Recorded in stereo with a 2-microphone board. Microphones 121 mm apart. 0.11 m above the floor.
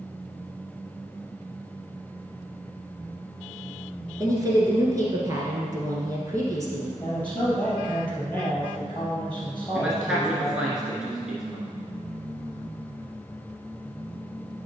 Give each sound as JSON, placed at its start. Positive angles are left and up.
{"t": 4.2, "sound": "a woman speaking", "side_deg": -25, "distance_m": 1.6}
{"t": 7.0, "sound": "a man speaking", "side_deg": 10, "distance_m": 2.5}
{"t": 9.7, "sound": "a man speaking", "side_deg": -5, "distance_m": 1.4}